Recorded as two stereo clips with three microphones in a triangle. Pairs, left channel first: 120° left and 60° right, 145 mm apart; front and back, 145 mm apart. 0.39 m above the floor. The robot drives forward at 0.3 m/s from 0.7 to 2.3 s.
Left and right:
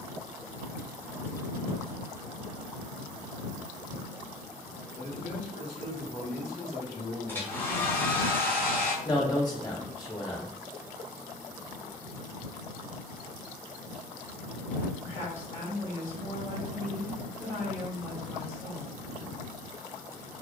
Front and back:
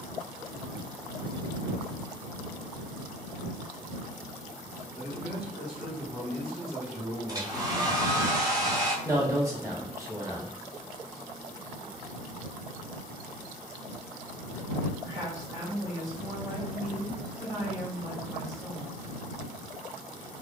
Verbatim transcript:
No, don't sit down, Shivana. Perhaps Emily is more like me than I am like myself.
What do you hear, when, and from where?
5.0 s a man speaking: 95° right, 1.5 m
7.3 s a hair dryer: 175° left, 0.6 m
9.1 s a man speaking: 135° left, 1.0 m
15.0 s a woman speaking: 165° left, 1.3 m